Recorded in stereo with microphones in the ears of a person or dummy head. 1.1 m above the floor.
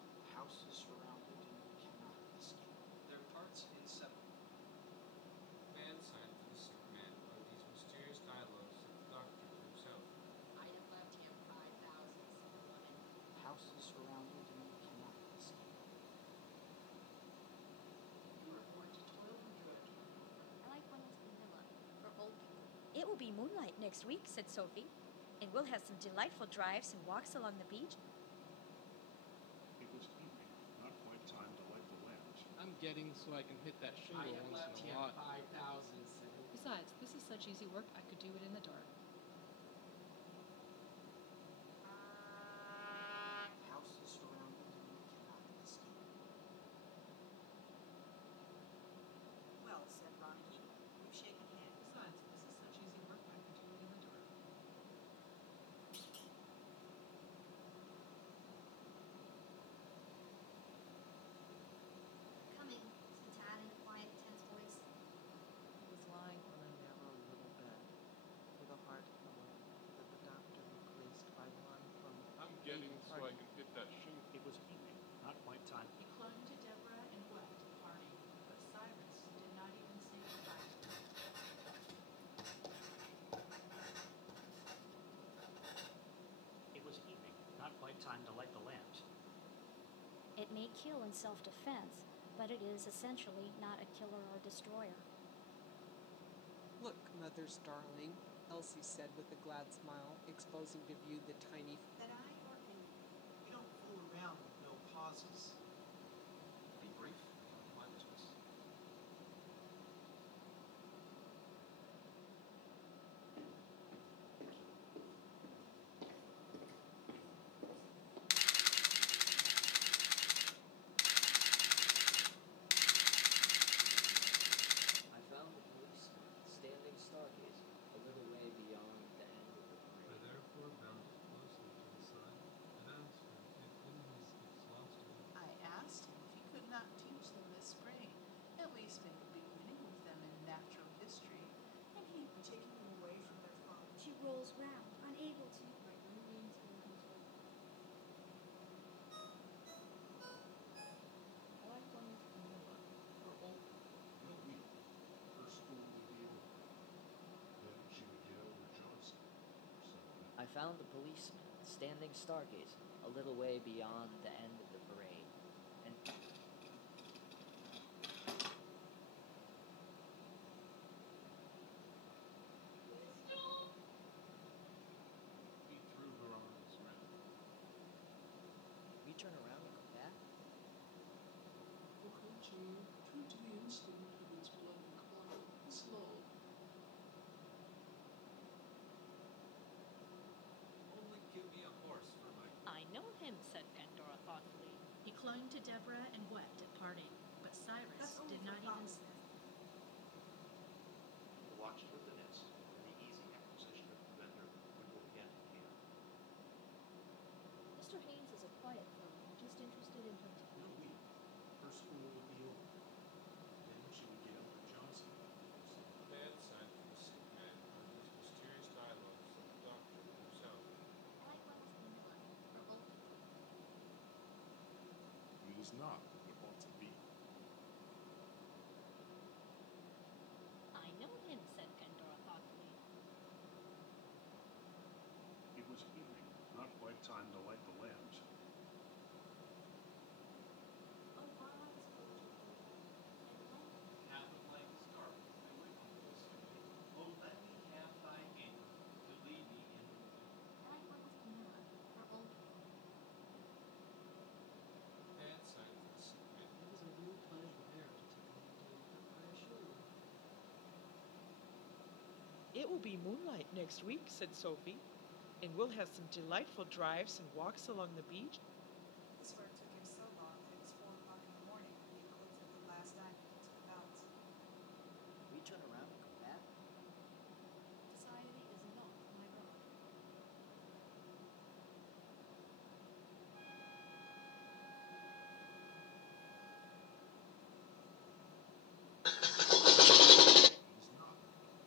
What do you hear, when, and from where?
0.2 s a man speaking: centre (ahead or behind), 2 m
3.1 s a man speaking: 70° right (ahead or behind), 3.5 m
5.6 s a man speaking: 25° right (ahead or behind), 3.5 m
10.6 s a woman speaking: 65° right (ahead or behind), 2.5 m
13.3 s a man speaking: 20° left (ahead or behind), 1.0 m
18.4 s a woman speaking: 70° right (ahead or behind), 2.5 m
20.6 s a woman speaking: 65° left (ahead or behind), 1.4 m
22.9 s a woman speaking: 65° left (ahead or behind), 0.6 m
29.8 s a man speaking: 55° right (ahead or behind), 1.5 m
32.6 s a man speaking: 45° left (ahead or behind), 0.6 m
34.1 s a woman speaking: 40° right (ahead or behind), 7.5 m
36.5 s a woman speaking: 30° left (ahead or behind), 1.3 m
41.8 s a trumpet: 55° right (ahead or behind), 9.5 m
43.6 s a man speaking: 60° left (ahead or behind), 1.9 m
49.6 s a man speaking: 60° left (ahead or behind), 1.9 m
51.8 s a woman speaking: 55° right (ahead or behind), 8.5 m
55.9 s a clunk: 5° left (ahead or behind), 2 m
62.4 s a woman speaking: 35° right (ahead or behind), 5.5 m
65.8 s a woman speaking: 20° left (ahead or behind), 0.9 m
72.4 s a man speaking: 10° left (ahead or behind), 1.5 m
74.3 s a man speaking: 40° left (ahead or behind), 1.0 m
76.0 s a woman speaking: 25° right (ahead or behind), 4 m
80.2 s writing: 20° right (ahead or behind), 3 m
86.7 s a man speaking: 5° right (ahead or behind), 2.5 m
90.4 s a woman speaking: 45° left (ahead or behind), 0.7 m
96.8 s a woman speaking: centre (ahead or behind), 0.5 m
102.0 s a woman speaking: 60° right (ahead or behind), 2.5 m
103.4 s a man speaking: 65° right (ahead or behind), 5.5 m
106.7 s a man speaking: 50° right (ahead or behind), 8 m
113.4 s footsteps: 40° right (ahead or behind), 7 m; by 118.2 s 45° right (ahead or behind), 1.6 m
118.3 s a camera shutter: 45° left (ahead or behind), 0.6 m
125.1 s a man speaking: 45° right (ahead or behind), 1.3 m
130.1 s a man speaking: 50° right (ahead or behind), 9 m
135.3 s a woman speaking: 65° left (ahead or behind), 2 m
142.3 s a woman speaking: 70° right (ahead or behind), 3.5 m
144.0 s a woman speaking: 45° right (ahead or behind), 1.6 m
145.8 s a woman speaking: 50° right (ahead or behind), 6 m
149.1 s a ringtone: 65° right (ahead or behind), 2 m
151.6 s a woman speaking: 25° right (ahead or behind), 1.7 m
154.2 s a man speaking: 45° right (ahead or behind), 6.5 m
160.4 s a man speaking: 35° left (ahead or behind), 0.7 m
166.1 s a thud: 10° right (ahead or behind), 3 m
172.9 s crying: 55° right (ahead or behind), 8 m
175.7 s a man speaking: 45° right (ahead or behind), 8 m
178.9 s a man speaking: 70° left (ahead or behind), 0.7 m
182.0 s a woman speaking: 65° right (ahead or behind), 3 m
185.2 s a whoosh: 50° left (ahead or behind), 1.8 m
190.9 s a man speaking: 35° right (ahead or behind), 4 m
192.7 s a woman speaking: 5° left (ahead or behind), 0.6 m
195.1 s a woman speaking: 50° right (ahead or behind), 0.8 m
198.0 s a woman speaking: 50° right (ahead or behind), 2.5 m
201.5 s a man speaking: 30° right (ahead or behind), 2.5 m
207.8 s a woman speaking: 25° left (ahead or behind), 1.0 m
210.6 s a man speaking: 65° right (ahead or behind), 2.5 m
216.0 s a man speaking: 35° right (ahead or behind), 4.5 m
221.2 s a woman speaking: 70° right (ahead or behind), 2.5 m
225.4 s a man speaking: 50° left (ahead or behind), 1.1 m
230.7 s a woman speaking: 35° left (ahead or behind), 1.2 m
235.6 s a man speaking: 5° right (ahead or behind), 2 m
241.2 s a woman speaking: 80° right, 3 m
243.9 s a man speaking: 45° right (ahead or behind), 5.5 m
250.6 s a woman speaking: 50° right (ahead or behind), 7 m
255.0 s a man speaking: 55° right (ahead or behind), 7.5 m
256.6 s a woman speaking: 50° right (ahead or behind), 8.5 m
262.5 s a woman speaking: 40° left (ahead or behind), 0.6 m
269.2 s a woman speaking: 60° right (ahead or behind), 6 m
275.2 s a man speaking: 70° left (ahead or behind), 1.9 m
277.9 s a woman speaking: 40° right (ahead or behind), 0.9 m
283.3 s a flute: 45° right (ahead or behind), 3.5 m
289.1 s a drill: 25° left (ahead or behind), 0.6 m
290.6 s a man speaking: 65° right (ahead or behind), 2 m